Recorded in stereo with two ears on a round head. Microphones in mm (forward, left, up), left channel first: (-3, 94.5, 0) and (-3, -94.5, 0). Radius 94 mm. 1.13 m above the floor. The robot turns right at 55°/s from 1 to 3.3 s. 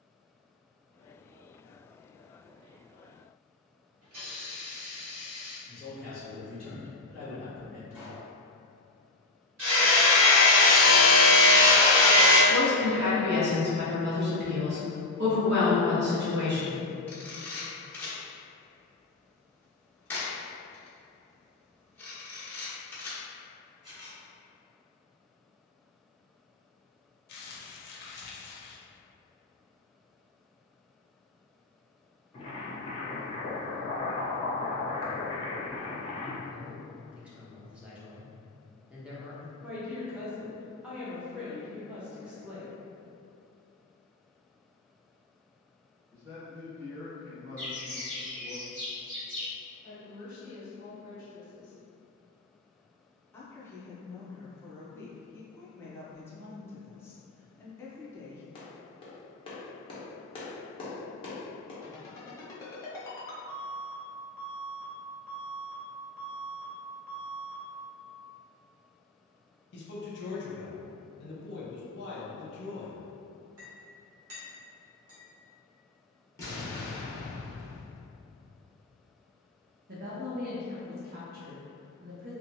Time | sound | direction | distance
4.0 | a hiss | 70° right (ahead or behind) | 1.2 m
5.7 | a man speaking | centre (ahead or behind) | 0.9 m
7.9 | a pop | 10° right (ahead or behind) | 1.3 m
9.6 | hammering | 65° right (ahead or behind) | 1.4 m
12.5 | a woman speaking | 55° right (ahead or behind) | 1.0 m
17.1 | a camera shutter | 10° left (ahead or behind) | 0.9 m
23.8 | a camera shutter | 20° right (ahead or behind) | 1.2 m
27.3 | crumpling | 50° left (ahead or behind) | 0.6 m
32.3 | boiling | 30° left (ahead or behind) | 0.7 m
36.5 | a man speaking | 5° right (ahead or behind) | 0.7 m
39.6 | a woman speaking | 5° right (ahead or behind) | 0.8 m
46.1 | a man speaking | 25° right (ahead or behind) | 1.5 m
47.6 | a bird | 50° right (ahead or behind) | 1.8 m
49.8 | a woman speaking | 50° left (ahead or behind) | 1.0 m
53.3 | a woman speaking | 10° left (ahead or behind) | 0.6 m
58.5 | a clap | 25° left (ahead or behind) | 0.8 m
61.8 | a ringtone | 15° left (ahead or behind) | 0.7 m
63.5 | an alarm | 5° left (ahead or behind) | 1.8 m
69.7 | a man speaking | 55° left (ahead or behind) | 0.8 m
73.6 | a clink | 80° right | 1.1 m
76.4 | an explosion | 15° left (ahead or behind) | 1.0 m
79.9 | a woman speaking | 45° right (ahead or behind) | 0.5 m